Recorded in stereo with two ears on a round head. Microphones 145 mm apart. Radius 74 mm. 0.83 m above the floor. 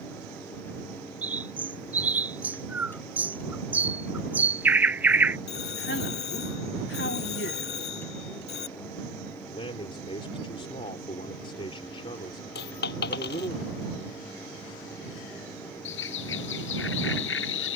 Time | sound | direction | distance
1.2 | a bird | 10° right (ahead or behind) | ?
5.5 | a man speaking | 70° left (ahead or behind) | ?
9.5 | a man speaking | 30° left (ahead or behind) | ?
12.6 | a dropped coin | 75° left (ahead or behind) | ?
15.8 | a bird | 85° left | ?